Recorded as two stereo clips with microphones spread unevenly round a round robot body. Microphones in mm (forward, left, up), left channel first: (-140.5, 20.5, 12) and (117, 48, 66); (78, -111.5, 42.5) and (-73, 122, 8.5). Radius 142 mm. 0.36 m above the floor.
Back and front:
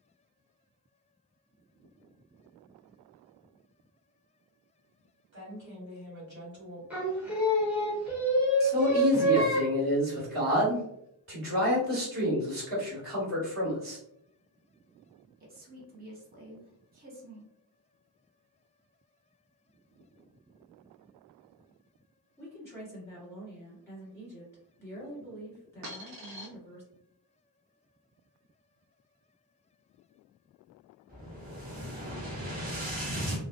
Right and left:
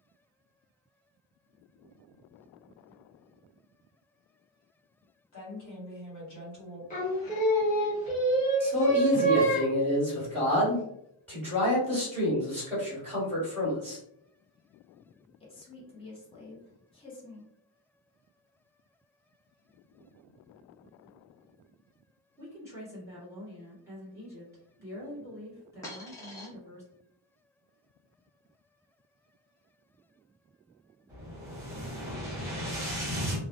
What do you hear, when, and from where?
5.3 s a woman speaking: 45° right, 1.6 m
6.9 s singing: 100° right, 1.0 m
8.6 s a man speaking: 30° left, 1.7 m
15.4 s a woman speaking: straight ahead, 0.9 m
22.4 s a woman speaking: 165° left, 1.5 m
25.8 s a dropped coin: 20° left, 0.7 m
31.1 s an explosion: 60° left, 0.9 m